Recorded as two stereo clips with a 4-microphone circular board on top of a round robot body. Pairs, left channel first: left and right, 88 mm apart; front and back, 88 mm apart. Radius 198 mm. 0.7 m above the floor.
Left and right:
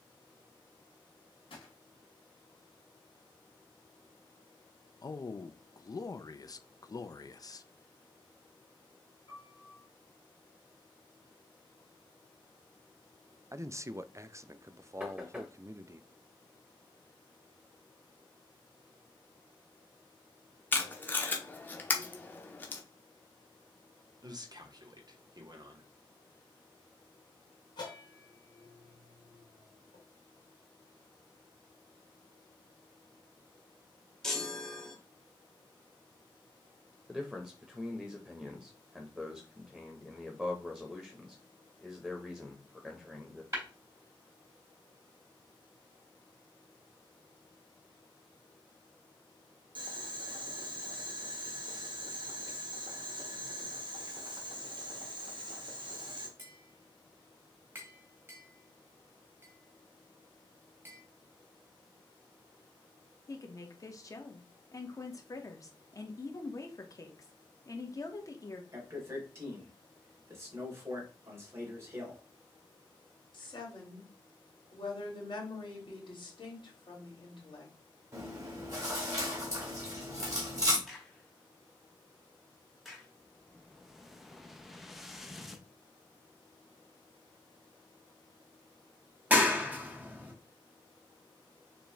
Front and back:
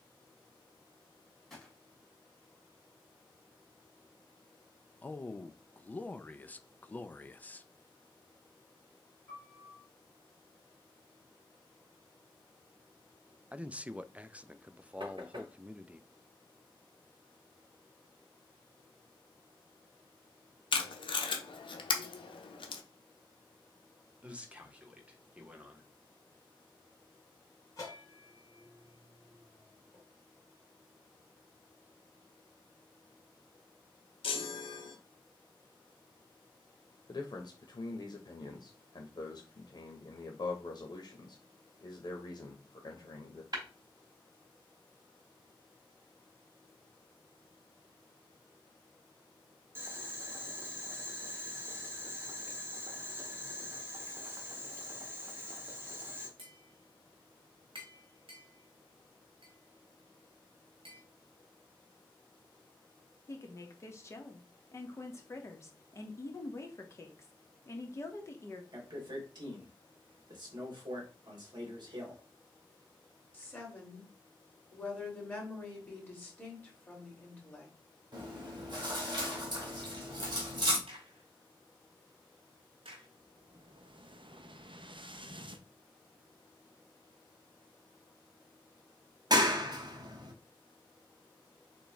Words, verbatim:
Oh, glorious, glorious. I didn't see what accident could befall the whole community. Let's calculate, he went on. The difference between these opinions and those contained in the above resolutions is their reason for entering the He could make fish jelly, and quince fritters, and even wafer cakes, and he gilded the ear. Chapter thirteen, the snow fort on Slater's Hill. Seven, whether the memory be distinct from the intellect.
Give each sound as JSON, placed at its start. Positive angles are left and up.
{"t": 1.5, "sound": "a gunshot", "azimuth_deg": 85, "distance_m": 1.0}
{"t": 5.0, "sound": "a man speaking", "azimuth_deg": 65, "distance_m": 0.6}
{"t": 9.3, "sound": "a piano", "azimuth_deg": 60, "distance_m": 2.0}
{"t": 13.5, "sound": "a man speaking", "azimuth_deg": -115, "distance_m": 0.6}
{"t": 15.0, "sound": "knocking", "azimuth_deg": -170, "distance_m": 1.5}
{"t": 20.7, "sound": "tape being pulled", "azimuth_deg": 20, "distance_m": 0.8}
{"t": 24.2, "sound": "a man speaking", "azimuth_deg": -110, "distance_m": 1.3}
{"t": 27.8, "sound": "a bell", "azimuth_deg": 55, "distance_m": 0.8}
{"t": 34.2, "sound": "a chime", "azimuth_deg": 5, "distance_m": 0.6}
{"t": 37.1, "sound": "a man speaking", "azimuth_deg": -5, "distance_m": 1.1}
{"t": 43.5, "sound": "tapping", "azimuth_deg": -135, "distance_m": 3.5}
{"t": 49.8, "sound": "boiling", "azimuth_deg": -115, "distance_m": 1.5}
{"t": 56.4, "sound": "tapping", "azimuth_deg": -155, "distance_m": 1.0}
{"t": 63.3, "sound": "a woman speaking", "azimuth_deg": 50, "distance_m": 1.3}
{"t": 68.7, "sound": "a man speaking", "azimuth_deg": -145, "distance_m": 3.0}
{"t": 73.3, "sound": "a woman speaking", "azimuth_deg": 70, "distance_m": 2.5}
{"t": 78.1, "sound": "chewing", "azimuth_deg": -145, "distance_m": 2.0}
{"t": 80.9, "sound": "a crack", "azimuth_deg": 180, "distance_m": 0.9}
{"t": 83.2, "sound": "an explosion", "azimuth_deg": 180, "distance_m": 0.7}
{"t": 89.3, "sound": "a clap", "azimuth_deg": -160, "distance_m": 1.3}